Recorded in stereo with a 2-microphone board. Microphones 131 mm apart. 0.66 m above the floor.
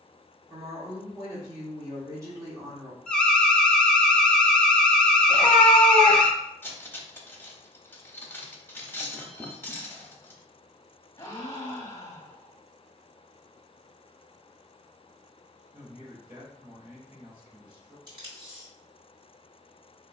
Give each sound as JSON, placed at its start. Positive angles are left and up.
{"t": 0.5, "sound": "a woman speaking", "side_deg": -25, "distance_m": 1.8}
{"t": 3.1, "sound": "an alarm", "side_deg": 5, "distance_m": 0.6}
{"t": 5.3, "sound": "a cat meowing", "side_deg": -5, "distance_m": 1.1}
{"t": 6.6, "sound": "cutlery clinking", "side_deg": 20, "distance_m": 0.6}
{"t": 11.2, "sound": "a gasp", "side_deg": 30, "distance_m": 0.7}
{"t": 15.7, "sound": "a man speaking", "side_deg": -40, "distance_m": 1.3}
{"t": 18.1, "sound": "tape being pulled", "side_deg": -40, "distance_m": 1.7}